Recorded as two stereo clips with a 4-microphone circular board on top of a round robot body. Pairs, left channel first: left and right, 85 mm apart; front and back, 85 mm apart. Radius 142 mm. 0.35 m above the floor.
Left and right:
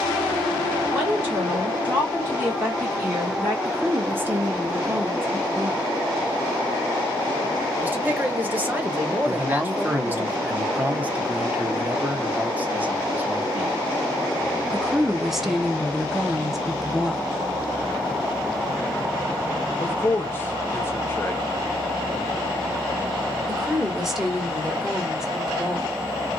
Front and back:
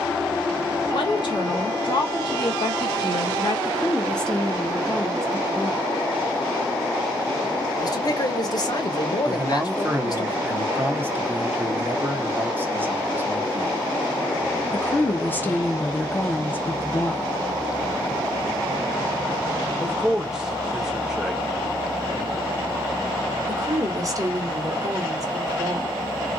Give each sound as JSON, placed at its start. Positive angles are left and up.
{"t": 0.9, "sound": "a woman speaking", "azimuth_deg": -25, "distance_m": 2.0}
{"t": 3.6, "sound": "a woman speaking", "azimuth_deg": -70, "distance_m": 0.8}
{"t": 7.8, "sound": "a man speaking", "azimuth_deg": -25, "distance_m": 1.4}
{"t": 9.2, "sound": "a man speaking", "azimuth_deg": -145, "distance_m": 1.1}
{"t": 14.7, "sound": "a woman speaking", "azimuth_deg": -5, "distance_m": 0.8}
{"t": 19.8, "sound": "a man speaking", "azimuth_deg": 105, "distance_m": 0.8}
{"t": 23.5, "sound": "a woman speaking", "azimuth_deg": -175, "distance_m": 1.5}